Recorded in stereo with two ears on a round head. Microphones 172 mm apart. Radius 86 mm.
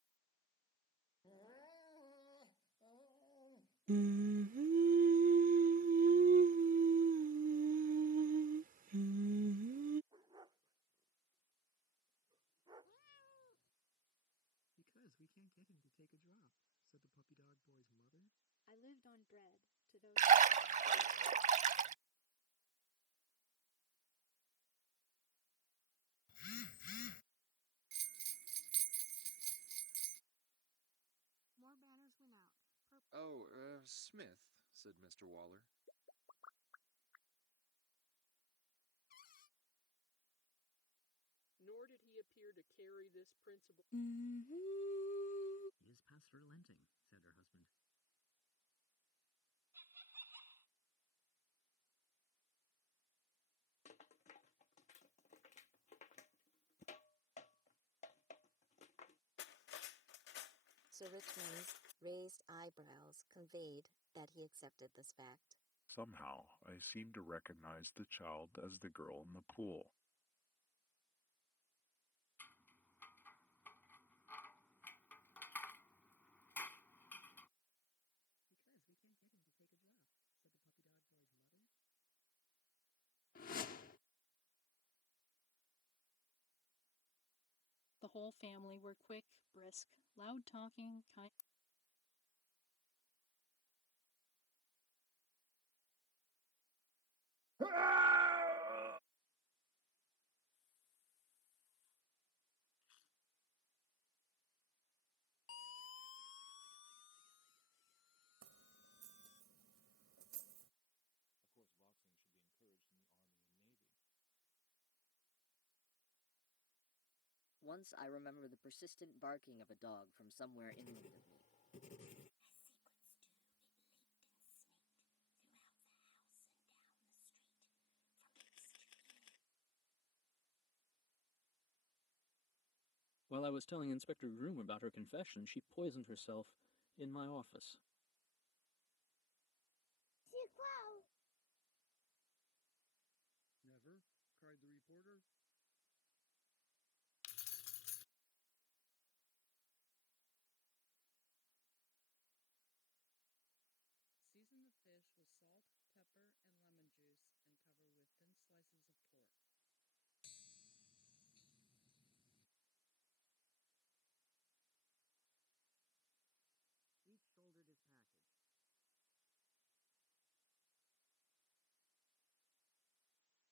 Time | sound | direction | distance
1.2 | crying | 25° left (ahead or behind) | ?
3.9 | singing | 45° right (ahead or behind) | ?
10.1 | a dog barking | 20° right (ahead or behind) | ?
12.8 | a cat meowing | 50° left (ahead or behind) | ?
14.8 | a man speaking | 50° left (ahead or behind) | ?
18.7 | a woman speaking | 45° left (ahead or behind) | ?
20.2 | a splash | 40° right (ahead or behind) | ?
26.3 | a phone buzzing | 55° left (ahead or behind) | ?
27.9 | a bell | 55° right (ahead or behind) | ?
31.6 | a woman speaking | 20° right (ahead or behind) | ?
33.1 | a man speaking | 55° right (ahead or behind) | ?
35.9 | a pop | 65° left (ahead or behind) | ?
39.1 | a cupboard door | 50° left (ahead or behind) | ?
41.6 | a woman speaking | 55° left (ahead or behind) | ?
43.9 | singing | 40° left (ahead or behind) | ?
45.8 | a man speaking | 80° left | ?
49.7 | laughter | 10° right (ahead or behind) | ?
53.9 | a rattle | 40° left (ahead or behind) | ?
59.4 | cutlery clinking | 60° left (ahead or behind) | ?
60.9 | a woman speaking | 20° right (ahead or behind) | ?
65.9 | a man speaking | 10° left (ahead or behind) | ?
72.4 | scissors | 10° left (ahead or behind) | ?
78.5 | a man speaking | 80° left | ?
83.3 | a whoosh | 45° left (ahead or behind) | ?
88.0 | a woman speaking | 35° left (ahead or behind) | ?
91.4 | a ringtone | 20° left (ahead or behind) | ?
97.6 | a scream | 20° right (ahead or behind) | ?
100.5 | a hiss | 75° left (ahead or behind) | ?
102.8 | chewing | 75° left (ahead or behind) | ?
105.5 | a siren | 75° left (ahead or behind) | ?
108.4 | keys jangling | 80° right | ?
111.4 | a man speaking | 30° left (ahead or behind) | ?
117.6 | a man speaking | 50° left (ahead or behind) | ?
120.7 | writing | 40° left (ahead or behind) | ?
122.4 | whispering | 30° left (ahead or behind) | ?
128.3 | a camera shutter | 75° left (ahead or behind) | ?
133.3 | a man speaking | 30° left (ahead or behind) | ?
140.3 | a child speaking | 35° left (ahead or behind) | ?
143.6 | a man speaking | 70° left (ahead or behind) | ?
147.2 | keys jangling | 75° left (ahead or behind) | ?
154.2 | a woman speaking | 55° left (ahead or behind) | ?
160.2 | a chime | 25° left (ahead or behind) | ?
167.1 | a man speaking | 15° right (ahead or behind) | ?